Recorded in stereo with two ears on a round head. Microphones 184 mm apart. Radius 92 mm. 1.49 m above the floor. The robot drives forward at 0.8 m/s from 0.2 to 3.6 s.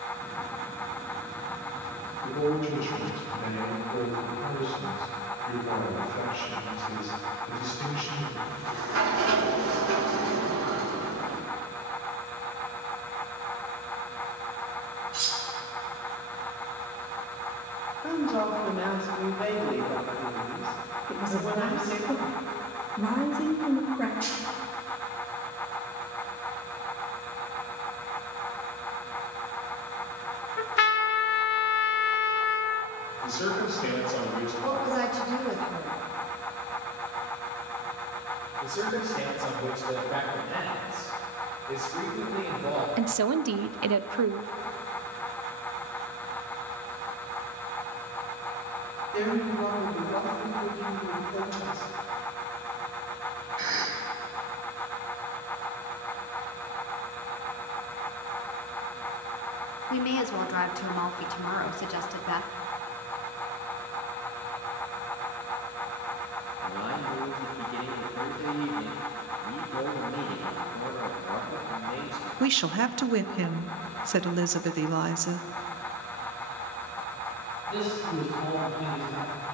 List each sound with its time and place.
2.2 s a man speaking: 55° left (ahead or behind), 7.5 m; by 8.4 s 65° left (ahead or behind), 7 m
8.5 s a sliding door: 75° right (ahead or behind), 3.5 m
15.1 s cutlery clinking: 25° right (ahead or behind), 4 m
18.0 s a woman speaking: 5° left (ahead or behind), 3 m
21.1 s a woman speaking: 10° left (ahead or behind), 1.5 m
24.2 s a camera shutter: 10° left (ahead or behind), 5.5 m
30.6 s a trumpet: 55° left (ahead or behind), 0.6 m
33.2 s a man speaking: 60° left (ahead or behind), 5.5 m
34.6 s a woman speaking: 5° right (ahead or behind), 2 m
38.6 s a man speaking: 5° right (ahead or behind), 6.5 m
43.0 s a woman speaking: 85° right, 0.5 m
49.1 s a woman speaking: 65° left (ahead or behind), 5 m
53.6 s a cough: 20° right (ahead or behind), 3.5 m
59.9 s a woman speaking: 80° left, 0.9 m
66.6 s a man speaking: 70° left (ahead or behind), 1.7 m
72.4 s a woman speaking: 60° right (ahead or behind), 0.6 m
77.7 s a man speaking: 65° left (ahead or behind), 6.5 m